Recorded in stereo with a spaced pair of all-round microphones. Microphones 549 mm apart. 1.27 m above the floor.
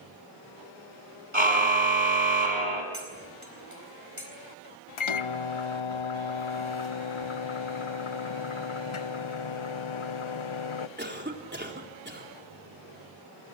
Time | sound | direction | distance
1.3 | a car horn | 65° right (ahead or behind) | 4 m
2.9 | cutlery clinking | 25° right (ahead or behind) | 3.5 m
5.0 | a microwave | 65° left (ahead or behind) | 0.7 m
11.0 | a cough | 20° right (ahead or behind) | 4 m